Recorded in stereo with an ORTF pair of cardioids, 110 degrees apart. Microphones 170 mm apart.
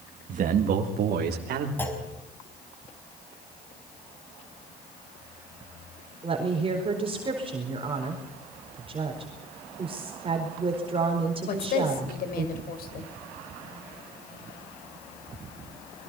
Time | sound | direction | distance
0.3 | a man speaking | 50° right | 1.9 m
1.8 | a clunk | 10° left | 5 m
6.2 | a woman speaking | 30° right | 4.5 m
11.5 | a woman speaking | 60° left | 5 m